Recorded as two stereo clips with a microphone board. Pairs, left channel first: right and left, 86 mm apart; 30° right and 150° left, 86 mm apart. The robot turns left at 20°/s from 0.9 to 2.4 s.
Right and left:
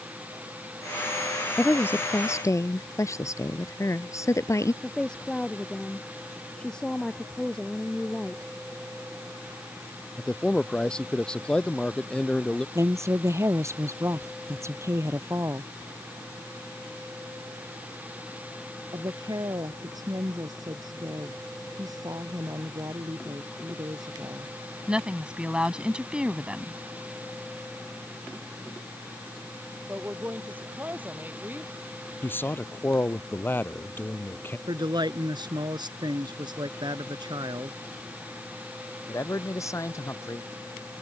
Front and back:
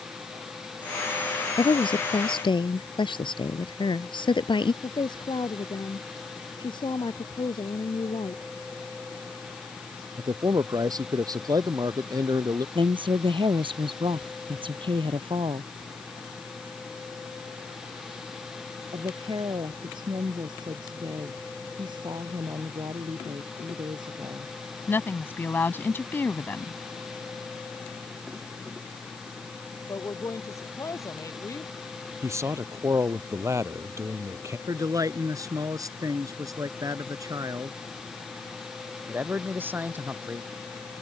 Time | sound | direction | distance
1.6 | a woman speaking | 20° right | ?
4.8 | a woman speaking | 10° right | ?
10.2 | a man speaking | 170° right | ?
12.8 | a woman speaking | 145° left | ?
18.9 | a woman speaking | 125° left | ?
24.9 | a woman speaking | 20° left | ?
29.9 | a woman speaking | 20° left | ?
32.2 | a man speaking | 155° right | ?
34.7 | a man speaking | 110° left | ?
39.1 | a man speaking | 145° right | ?